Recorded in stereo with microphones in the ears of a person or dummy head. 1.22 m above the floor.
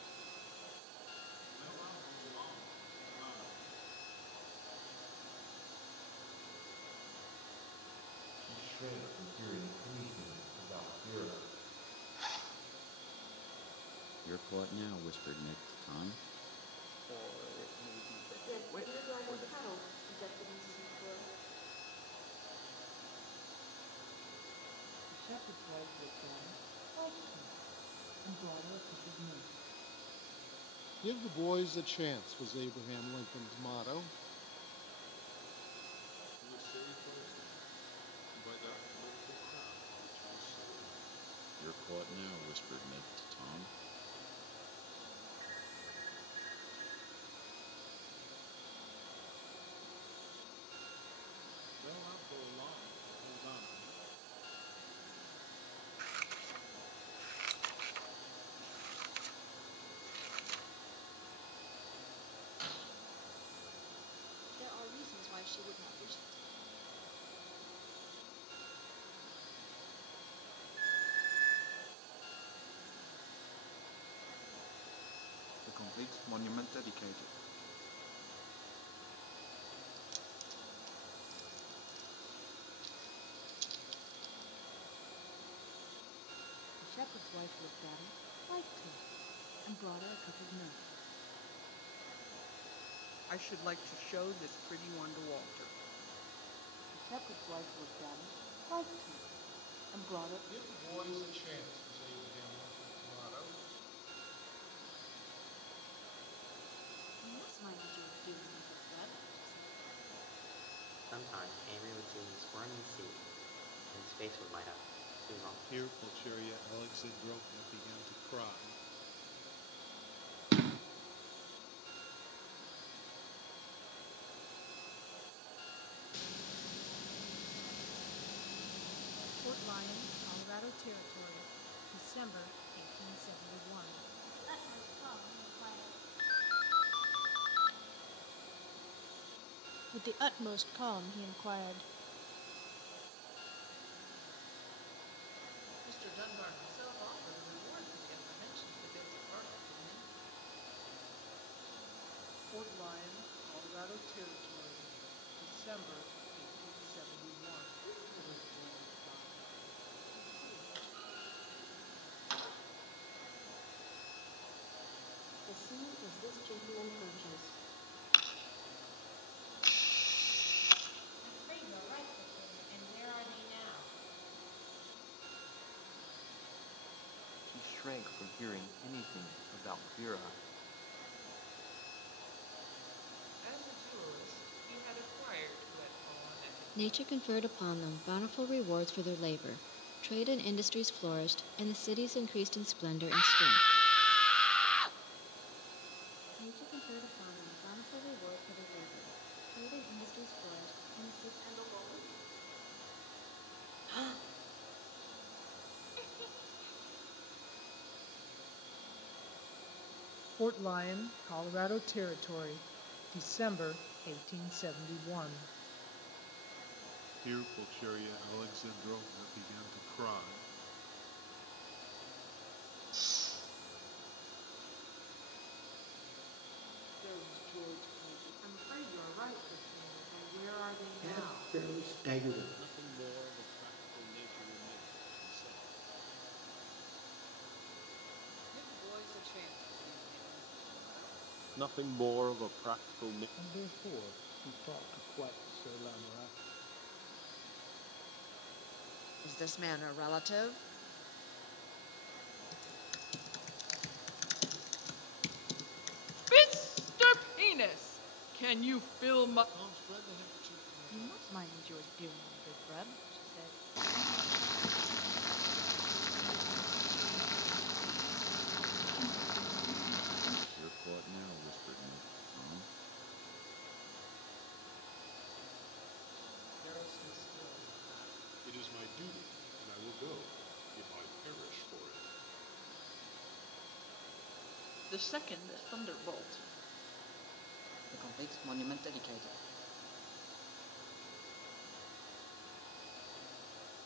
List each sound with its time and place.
1.6 s a man speaking: 85° left, 7 m
8.4 s a man speaking: 35° right (ahead or behind), 6.5 m
12.2 s a zipper: centre (ahead or behind), 9 m
14.2 s a man speaking: 55° left (ahead or behind), 0.7 m
17.1 s a man speaking: 15° left (ahead or behind), 2 m
18.5 s a woman speaking: 20° left (ahead or behind), 4.5 m
25.1 s a woman speaking: 55° right (ahead or behind), 1.8 m
31.0 s a man speaking: 20° left (ahead or behind), 0.5 m
36.4 s a man speaking: 75° left (ahead or behind), 3.5 m
41.6 s a man speaking: 30° right (ahead or behind), 1.0 m
45.4 s an alarm: 40° right (ahead or behind), 9 m
51.8 s a man speaking: 60° right (ahead or behind), 1.4 m
56.0 s scissors: 55° right (ahead or behind), 0.6 m
62.6 s breaking glass: 50° right (ahead or behind), 4 m
64.6 s a woman speaking: 25° right (ahead or behind), 2.5 m
70.8 s a squeak: 45° right (ahead or behind), 0.5 m
75.7 s a man speaking: 75° left (ahead or behind), 1.7 m
80.0 s keys jangling: 60° right (ahead or behind), 2.5 m
86.8 s a woman speaking: 55° left (ahead or behind), 1.0 m
93.3 s a woman speaking: 45° left (ahead or behind), 0.6 m
96.9 s a woman speaking: 15° right (ahead or behind), 2 m
100.5 s a man speaking: centre (ahead or behind), 7 m
107.2 s a woman speaking: 85° left, 2 m
111.1 s a man speaking: 5° right (ahead or behind), 4 m
115.7 s a man speaking: 40° left (ahead or behind), 1.1 m
120.5 s an explosion: 60° right (ahead or behind), 0.6 m
126.1 s a hiss: 45° left (ahead or behind), 1.2 m
129.4 s a woman speaking: 85° left, 1.4 m
134.2 s a woman speaking: 70° right (ahead or behind), 8 m
136.2 s a ringtone: 30° left (ahead or behind), 0.6 m
139.9 s a woman speaking: 20° right (ahead or behind), 0.6 m
145.8 s a woman speaking: 60° right (ahead or behind), 5 m
152.5 s a woman speaking: 5° right (ahead or behind), 3 m
157.8 s a woman speaking: 85° left, 4 m
160.8 s a clunk: 85° right, 8.5 m
165.5 s a woman speaking: 25° left (ahead or behind), 4 m
168.1 s a camera shutter: 20° left (ahead or behind), 2 m
171.2 s a woman speaking: 40° left (ahead or behind), 7 m
177.5 s a man speaking: 15° left (ahead or behind), 1.7 m
183.4 s a woman speaking: 60° right (ahead or behind), 4 m
186.8 s a woman speaking: 35° left (ahead or behind), 0.8 m
193.1 s a scream: 5° left (ahead or behind), 1.1 m
196.4 s a woman speaking: 50° left (ahead or behind), 2.5 m
201.4 s a woman speaking: 55° right (ahead or behind), 6 m
203.9 s a gasp: 80° right, 2.5 m
206.0 s a giggle: 15° left (ahead or behind), 2.5 m
210.4 s a woman speaking: 15° left (ahead or behind), 1.0 m
217.2 s a man speaking: 80° right, 1.4 m
222.9 s breathing: 20° right (ahead or behind), 6.5 m
227.0 s a woman speaking: 40° left (ahead or behind), 2.5 m
228.4 s a woman speaking: 70° right (ahead or behind), 3.5 m
231.0 s a man speaking: 50° right (ahead or behind), 4.5 m
232.6 s a man speaking: 40° right (ahead or behind), 0.7 m
238.5 s a man speaking: 55° right (ahead or behind), 2.5 m
241.6 s a man speaking: 20° right (ahead or behind), 0.8 m
243.4 s a man speaking: 35° left (ahead or behind), 1.6 m
249.2 s a woman speaking: 55° left (ahead or behind), 0.7 m
252.5 s typing on a keyboard: 30° left (ahead or behind), 0.8 m
256.3 s a shout: 70° left (ahead or behind), 1.1 m
259.5 s a man speaking: 30° right (ahead or behind), 1.0 m
260.9 s a woman speaking: 5° right (ahead or behind), 1.2 m
263.8 s boiling: 15° left (ahead or behind), 1.8 m
270.6 s a man speaking: 60° right (ahead or behind), 0.9 m
276.6 s a man speaking: 25° left (ahead or behind), 7.5 m
278.4 s a man speaking: 35° right (ahead or behind), 3 m
284.9 s a woman speaking: 5° left (ahead or behind), 2.5 m
287.9 s a man speaking: 20° right (ahead or behind), 2.5 m